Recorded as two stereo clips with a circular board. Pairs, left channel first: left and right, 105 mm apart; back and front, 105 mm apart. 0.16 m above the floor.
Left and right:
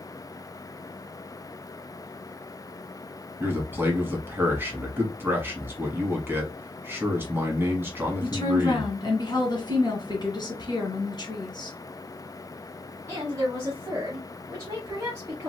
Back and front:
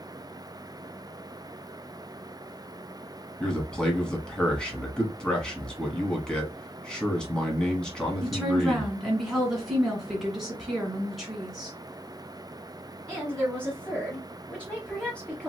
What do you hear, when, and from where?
3.4 s a man speaking: 110° right, 1.0 m
8.2 s a woman speaking: 90° left, 1.8 m
13.1 s a woman speaking: 110° right, 1.1 m